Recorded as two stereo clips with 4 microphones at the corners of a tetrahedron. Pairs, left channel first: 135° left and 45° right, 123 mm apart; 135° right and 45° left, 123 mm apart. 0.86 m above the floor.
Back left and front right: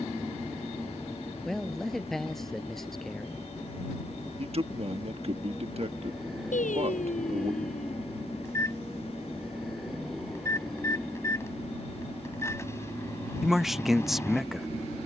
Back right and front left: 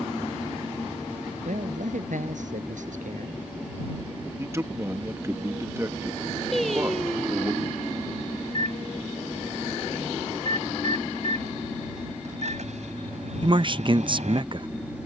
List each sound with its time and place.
1.4 s a man speaking: 45° left
4.4 s a man speaking: 20° right
6.5 s singing: 135° left
8.4 s a microwave: 65° left
13.4 s a man speaking: 40° left